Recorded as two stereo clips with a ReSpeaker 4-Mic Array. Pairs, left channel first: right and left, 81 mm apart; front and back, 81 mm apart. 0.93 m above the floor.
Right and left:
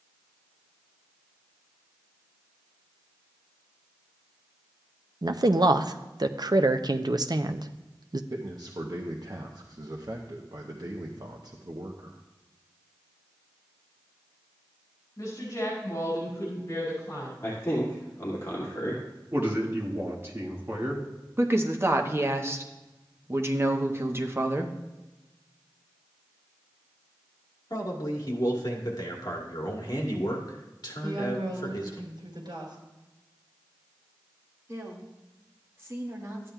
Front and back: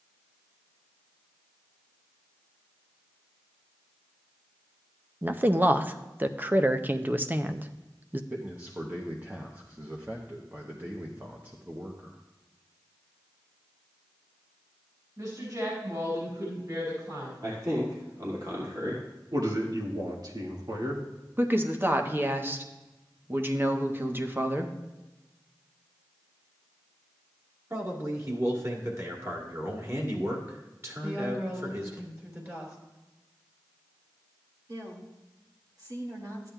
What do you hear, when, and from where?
5.2 s a man speaking: 115° left, 0.5 m
8.3 s a man speaking: 120° left, 0.7 m
15.2 s a woman speaking: 140° right, 4.5 m
17.4 s a man speaking: 140° right, 1.8 m
19.3 s a man speaking: 150° left, 1.7 m
21.4 s a woman speaking: 130° left, 0.8 m
27.7 s a man speaking: 125° right, 2.0 m
31.0 s a woman speaking: 120° left, 3.5 m
34.7 s a woman speaking: 145° left, 1.9 m